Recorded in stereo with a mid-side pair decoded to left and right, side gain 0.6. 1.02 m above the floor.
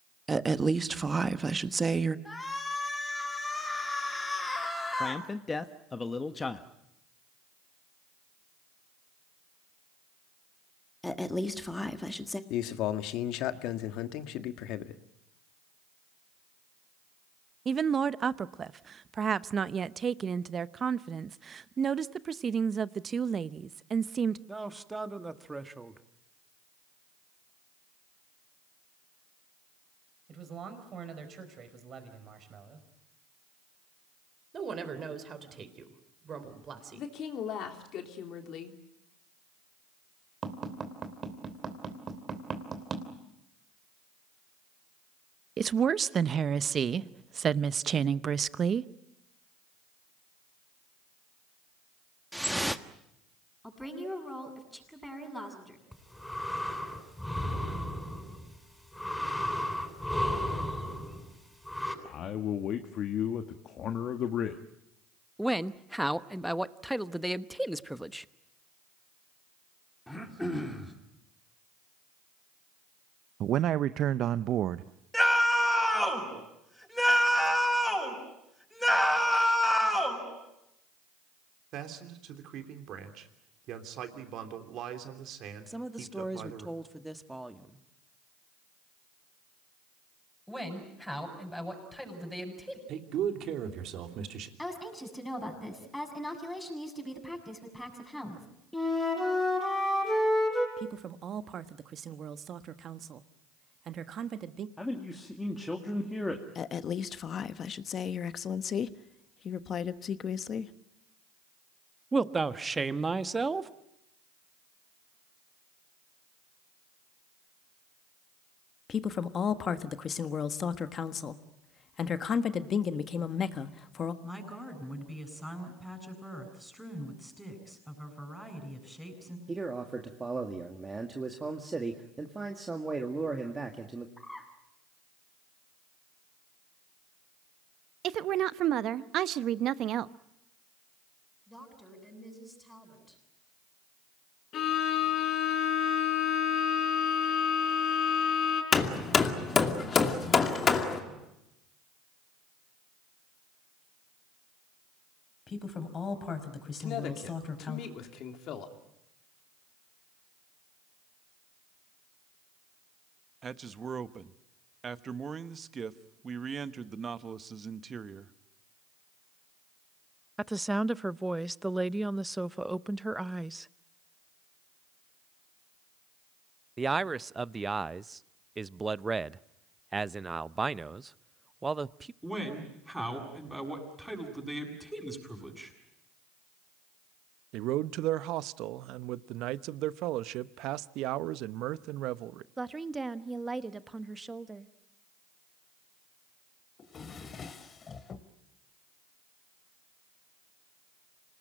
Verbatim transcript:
At, at least five, I should say. You're... Triumphant death of a little child. At, at least five, I should say. The use of all machine shotguns in hunting should be prohibited. Even Lord Uppercliff, perhaps not yet taken into their confidence, noticed the proceedings of the two ladies and seemed... Now stand on that threshold. It was long before another church rate was levied in Marshmallow. No one ever knows how to take you, grumbled Blassie. The king laughed good-humoredly. It's worse than heresy, said Miss Channing briskly. I'll bring you a roll of chicoberry lozenges. I will wait for you at the corner of the bridge. When, how, and by what title did they obtain this privilege? When I returned on board... No! No! No! Fastened to the creeping branch, the unsightly bundle lies on the sand. Some of the stories were told for this volume. When, how, and by what title did they obtain? Take good care of yourself, Mister Sh- I was anxious to know about this, as inoculation used to be the practice with packs of hounds. People from all parts of the Christian world sought her counsel, and her convent had been... Haven't you seen children here at... At, at least five, I should say, Your Excellency, he replied obsequiously. Wilt thou shame thyself? People from all parts of the Christian world sought her counsel, and her convent at Bingen became a mecca for all... My garden would be a silent patch of earth strewn with sticks of a variety of shapes and... Peter offered to follow the young man to his home city and find some way to lure him back into... Mc... If it were not for Mother, I should read nothing else. Doctor and Missus Talbot. People from all parts of the Christian world sought her counsel to meet with King Philip. Hatches were open. After mooring the skiff, we re-entered the Nautilus's interior. At the sound of her voice, the lady on the sofa opened her eyes. The iris of the eyes is blood red, as in albinos, while the pe- When, how, and by what title did they obtain this privilege? They rode to their hostel, and with the knights of their fellowship passed the hours in mirth and revelry. Fluttering down, he alighted upon her shoulder.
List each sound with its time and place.
0.3 s a woman speaking: 20° right, 1.3 m
2.2 s a shout: 15° left, 2.5 m
5.0 s a man speaking: 25° left, 1.2 m
11.0 s a woman speaking: 10° left, 1.6 m
12.5 s a man speaking: 70° left, 1.5 m
17.6 s a woman speaking: 35° right, 0.7 m
24.5 s a man speaking: 15° right, 1.7 m
30.3 s a man speaking: 40° right, 4.5 m
34.5 s a woman speaking: 35° right, 3.5 m
36.9 s a woman speaking: 55° left, 3.5 m
40.4 s tapping: 35° right, 3 m
45.6 s a woman speaking: 40° right, 0.7 m
52.3 s dripping: straight ahead, 1.3 m
53.6 s a woman speaking: 5° left, 8 m
55.9 s breathing: 5° left, 8.5 m
62.0 s a man speaking: 50° left, 1.4 m
65.4 s a man speaking: straight ahead, 0.9 m
70.1 s throat clearing: 10° left, 3.5 m
73.4 s a man speaking: 55° right, 0.5 m
75.1 s a scream: 5° left, 7.5 m
81.7 s a man speaking: 55° right, 3 m
85.7 s a woman speaking: 5° right, 1.7 m
90.5 s a man speaking: straight ahead, 8 m
92.9 s a man speaking: 55° right, 3 m
94.6 s a woman speaking: 5° left, 7 m
98.7 s a flute: 5° left, 7.5 m
100.8 s a woman speaking: 45° right, 1.3 m
104.8 s a man speaking: 10° left, 2.5 m
106.5 s a woman speaking: 45° left, 1.1 m
112.1 s a man speaking: 20° right, 1.1 m
118.9 s a woman speaking: 40° left, 1.5 m
124.2 s a woman speaking: straight ahead, 8 m
129.5 s a man speaking: 20° right, 1.9 m
134.2 s a bird: 5° left, 6.5 m
138.0 s a woman speaking: 55° right, 0.8 m
141.5 s a woman speaking: 5° left, 8.5 m
144.5 s a violin: 55° left, 5.5 m
148.7 s hammering: 35° left, 2.5 m
155.5 s a woman speaking: 35° left, 5.5 m
156.8 s a man speaking: 60° left, 3 m
163.4 s a man speaking: 30° right, 1.2 m
170.4 s a woman speaking: 5° right, 0.5 m
176.8 s a man speaking: 20° right, 0.5 m
182.2 s a man speaking: 5° right, 7 m
187.5 s a man speaking: 65° right, 0.7 m
192.6 s a woman speaking: 15° right, 1.3 m
196.8 s a drawer: 35° left, 2.0 m